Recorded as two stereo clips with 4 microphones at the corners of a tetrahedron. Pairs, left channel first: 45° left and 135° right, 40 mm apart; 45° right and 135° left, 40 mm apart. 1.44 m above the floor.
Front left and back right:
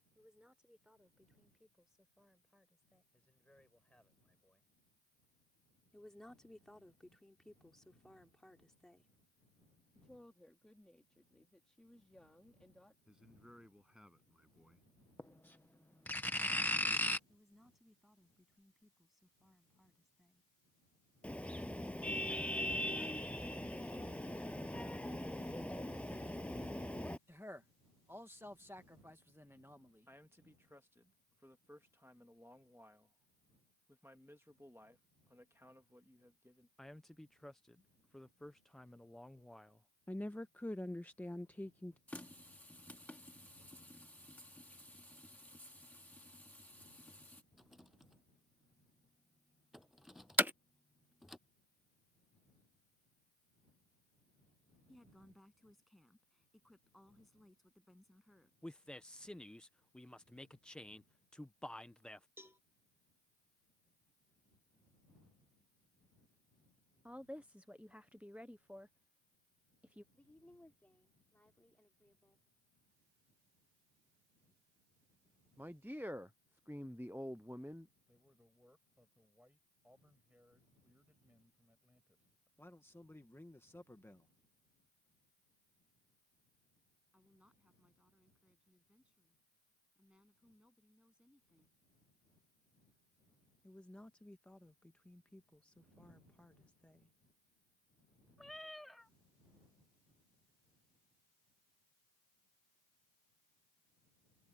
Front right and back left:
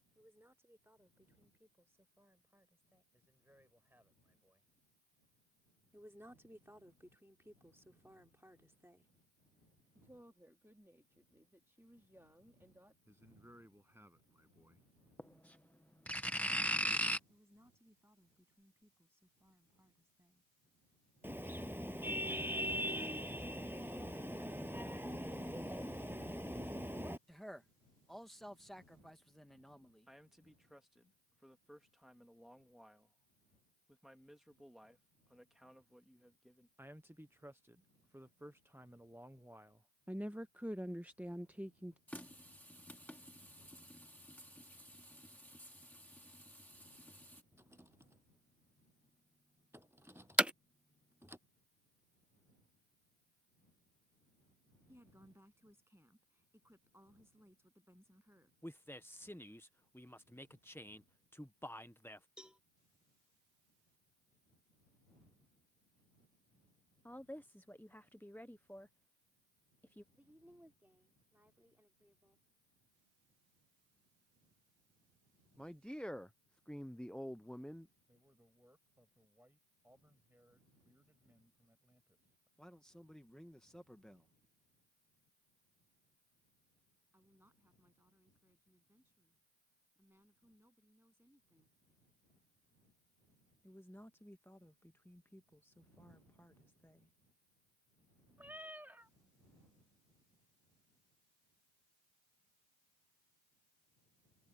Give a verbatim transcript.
It was not to be thought of between people so far apart as they. His invariable habit, my boy. It was not to be thought of between people so far apart as they. He told her good-naturedly that she was young and ought... His invariable habit, my boy. It was not to be thought of between people so far apart as they. To her, all self-sacrifice was an anomaly. I am to be trusted, for the first time in a long while, with my miserable life on account of what you have given. I am to be trusted, for the first time in a long while. I never could understand taking... He had gone back to his camp, equipped all his lights with the Benson herb. With their sinews, we must make a chain to bind their... All this is what you have to be ready for. If you... The evening was gay, lively, and agreeable. My dear, screamed the old woman. They were the work of the white, auburn-haired, bearded men from Atlantis. Why don't somebody ring the supper bell? I will not have my daughter encourage an adventurer, a man of whom nobody knows anything. It was not to be thought of between people so far apart as they.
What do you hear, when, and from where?
0.1 s a woman speaking: 155° left; by 3.0 s 145° left
3.1 s a man speaking: 105° left
5.9 s a woman speaking: 125° left
9.9 s a woman speaking: 120° left
13.1 s a man speaking: 150° left
15.2 s writing: 10° left
17.3 s a woman speaking: 140° left
21.2 s a car horn: 105° left
27.3 s a man speaking: 125° right
30.1 s a man speaking: 140° right
36.8 s a man speaking: 125° left
40.1 s a woman speaking: 90° left
42.1 s a running tap: straight ahead
47.5 s a rattle: 140° left
50.4 s hammering: 165° right
54.9 s a woman speaking: 135° left
58.6 s a man speaking: 25° right
62.4 s a cowbell: 155° right
67.0 s a woman speaking: 80° right
70.1 s a woman speaking: 95° left
75.6 s a man speaking: 110° right
78.1 s a man speaking: 170° left
82.6 s a man speaking: 30° left
87.1 s a woman speaking: 160° left
93.6 s a woman speaking: 15° right
98.4 s a cat meowing: 130° left